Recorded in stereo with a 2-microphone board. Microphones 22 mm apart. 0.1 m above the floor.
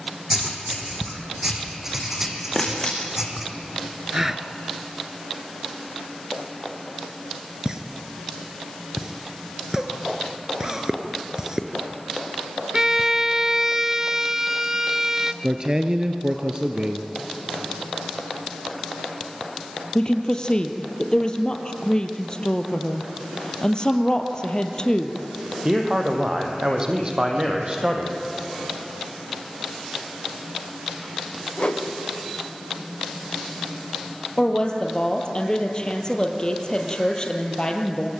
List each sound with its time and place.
0.3 s writing: 20° right (ahead or behind), 3.5 m
2.5 s a camera shutter: 25° left (ahead or behind), 6 m
4.1 s a gasp: 20° right (ahead or behind), 1.1 m
7.7 s a pop: 30° right (ahead or behind), 1.9 m
12.7 s a violin: 25° right (ahead or behind), 0.6 m
15.4 s a man speaking: 35° right (ahead or behind), 1.5 m
19.9 s a woman speaking: 40° left (ahead or behind), 2.5 m
25.6 s a man speaking: 35° right (ahead or behind), 4.5 m
31.6 s a whoosh: 45° left (ahead or behind), 3.5 m
34.4 s a woman speaking: 40° left (ahead or behind), 3.5 m